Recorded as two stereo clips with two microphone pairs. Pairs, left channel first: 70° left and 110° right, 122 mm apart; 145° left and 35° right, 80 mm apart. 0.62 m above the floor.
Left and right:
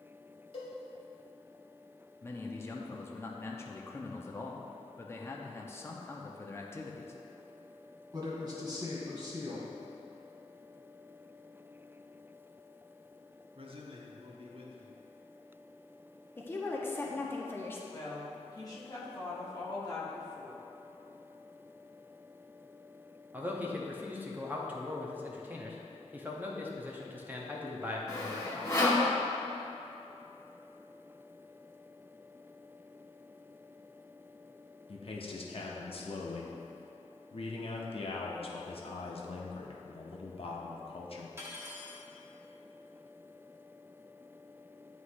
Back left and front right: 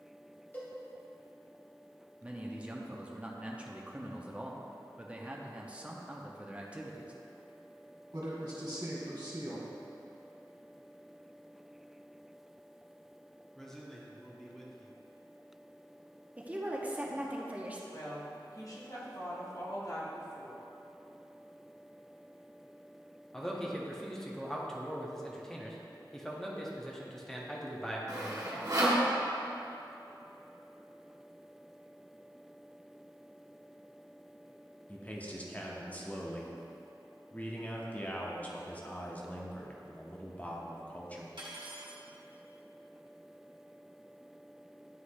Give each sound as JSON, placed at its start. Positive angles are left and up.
{"t": 0.5, "sound": "a cowbell", "azimuth_deg": 90, "distance_m": 1.5}
{"t": 2.2, "sound": "a man speaking", "azimuth_deg": 25, "distance_m": 0.6}
{"t": 8.1, "sound": "a woman speaking", "azimuth_deg": -55, "distance_m": 1.6}
{"t": 13.6, "sound": "a man speaking", "azimuth_deg": -135, "distance_m": 0.8}
{"t": 16.4, "sound": "a woman speaking", "azimuth_deg": 20, "distance_m": 0.7}
{"t": 17.9, "sound": "a woman speaking", "azimuth_deg": 120, "distance_m": 1.2}
{"t": 23.3, "sound": "a man speaking", "azimuth_deg": -150, "distance_m": 0.6}
{"t": 28.1, "sound": "sawing", "azimuth_deg": 5, "distance_m": 1.5}
{"t": 34.9, "sound": "a man speaking", "azimuth_deg": 80, "distance_m": 0.8}
{"t": 41.4, "sound": "cutlery clinking", "azimuth_deg": -40, "distance_m": 1.0}